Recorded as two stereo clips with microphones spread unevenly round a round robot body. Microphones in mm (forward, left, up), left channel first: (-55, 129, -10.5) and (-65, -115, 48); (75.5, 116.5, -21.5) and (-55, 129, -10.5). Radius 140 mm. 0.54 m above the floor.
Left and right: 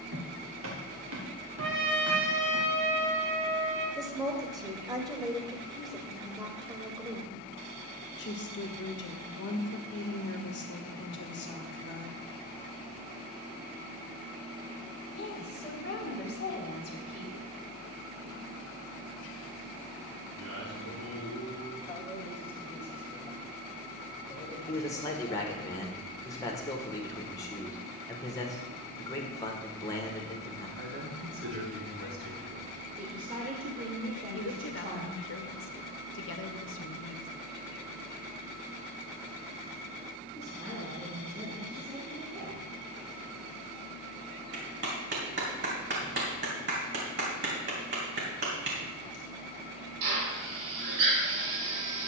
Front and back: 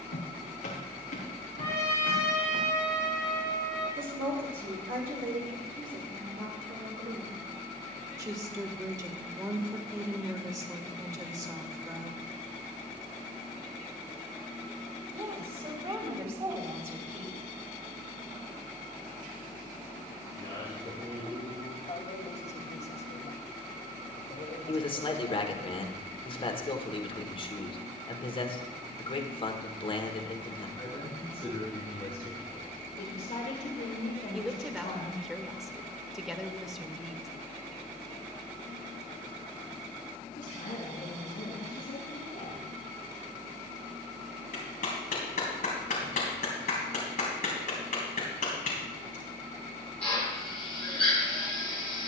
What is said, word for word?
This multitude undulated confusingly in the nocturnal gloom. She stood rigid, one foot beating nervously into the soft rug. Yes, so grandmother said, answered Pete. He was a slightly ragged man, who spat skillfully between his shoes, and possessed a great fund of bland and infant knowledge. I don't consider Iggy necessary. They decided to bring the offenders He looked about him with curiosity, together with assumed ease. He smiled at them and then he said he cared.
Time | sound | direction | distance
0.1 | footsteps | 45° right | 2.5 m
1.6 | a trumpet | 135° right | 3.5 m
4.0 | a woman speaking | 170° right | 3 m
8.2 | a woman speaking | 110° left | 2.5 m
15.1 | a woman speaking | 130° left | 4.5 m
20.4 | a man speaking | 120° right | 5.5 m
21.8 | a man speaking | 10° left | 2 m
24.7 | a man speaking | 20° left | 1.7 m
30.8 | a man speaking | 85° right | 4 m
33.0 | a woman speaking | 25° right | 1.8 m
34.3 | a woman speaking | 85° left | 1.6 m
40.3 | a woman speaking | 35° right | 5 m
44.5 | a clap | 40° right | 3 m
50.0 | a drill | 90° right | 3 m